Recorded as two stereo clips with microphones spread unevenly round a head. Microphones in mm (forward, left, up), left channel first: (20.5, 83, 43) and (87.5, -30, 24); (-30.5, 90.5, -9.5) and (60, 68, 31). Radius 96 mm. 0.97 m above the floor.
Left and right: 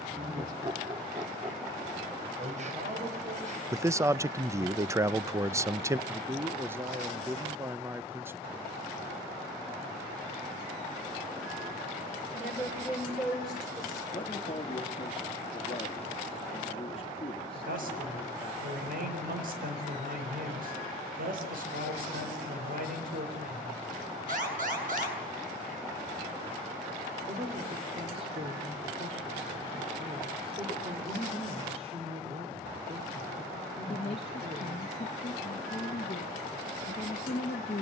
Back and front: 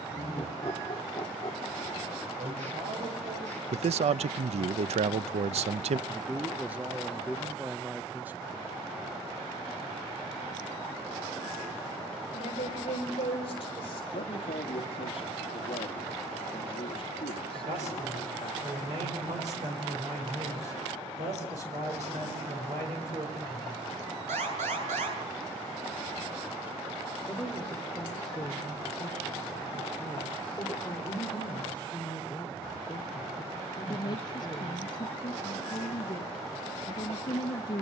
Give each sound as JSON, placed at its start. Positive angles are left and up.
{"t": 0.1, "sound": "laughter", "azimuth_deg": -125, "distance_m": 2.5}
{"t": 2.4, "sound": "a man speaking", "azimuth_deg": -30, "distance_m": 5.5}
{"t": 3.7, "sound": "a man speaking", "azimuth_deg": 0, "distance_m": 0.5}
{"t": 6.1, "sound": "a man speaking", "azimuth_deg": -115, "distance_m": 0.5}
{"t": 12.3, "sound": "a woman speaking", "azimuth_deg": -150, "distance_m": 4.5}
{"t": 14.1, "sound": "a man speaking", "azimuth_deg": 180, "distance_m": 1.7}
{"t": 17.6, "sound": "a man speaking", "azimuth_deg": -55, "distance_m": 4.5}
{"t": 24.3, "sound": "an alarm", "azimuth_deg": -40, "distance_m": 7.5}
{"t": 27.3, "sound": "a woman speaking", "azimuth_deg": -115, "distance_m": 2.5}
{"t": 33.9, "sound": "a woman speaking", "azimuth_deg": 170, "distance_m": 0.9}